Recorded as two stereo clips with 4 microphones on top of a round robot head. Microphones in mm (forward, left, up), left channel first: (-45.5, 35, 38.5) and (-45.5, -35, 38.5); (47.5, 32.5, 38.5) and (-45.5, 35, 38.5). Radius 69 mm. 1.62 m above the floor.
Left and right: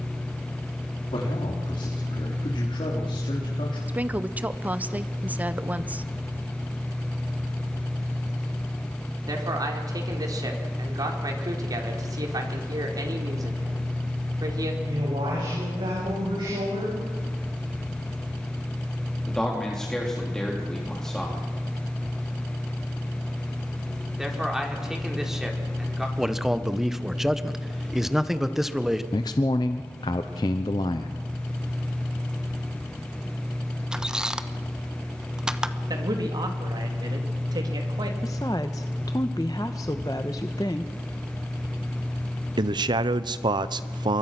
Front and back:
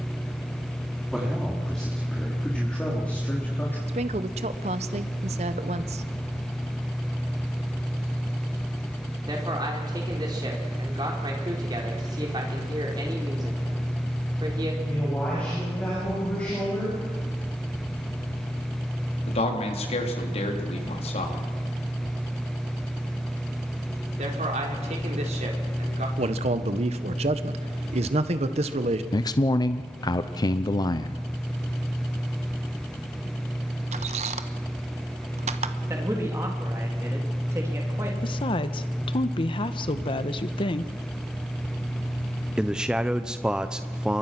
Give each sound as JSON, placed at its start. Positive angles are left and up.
{"t": 1.1, "sound": "a man speaking", "azimuth_deg": 90, "distance_m": 4.0}
{"t": 3.9, "sound": "a woman speaking", "azimuth_deg": -160, "distance_m": 1.0}
{"t": 9.3, "sound": "a man speaking", "azimuth_deg": -125, "distance_m": 4.0}
{"t": 14.8, "sound": "a man speaking", "azimuth_deg": -80, "distance_m": 8.5}
{"t": 19.3, "sound": "a man speaking", "azimuth_deg": 5, "distance_m": 3.5}
{"t": 24.2, "sound": "a man speaking", "azimuth_deg": -175, "distance_m": 4.5}
{"t": 26.2, "sound": "a man speaking", "azimuth_deg": -175, "distance_m": 1.5}
{"t": 29.1, "sound": "a man speaking", "azimuth_deg": 45, "distance_m": 0.8}
{"t": 33.9, "sound": "a squeak", "azimuth_deg": -170, "distance_m": 1.0}
{"t": 35.9, "sound": "a man speaking", "azimuth_deg": -115, "distance_m": 3.5}
{"t": 38.2, "sound": "a woman speaking", "azimuth_deg": 30, "distance_m": 1.2}
{"t": 42.6, "sound": "a man speaking", "azimuth_deg": -100, "distance_m": 1.0}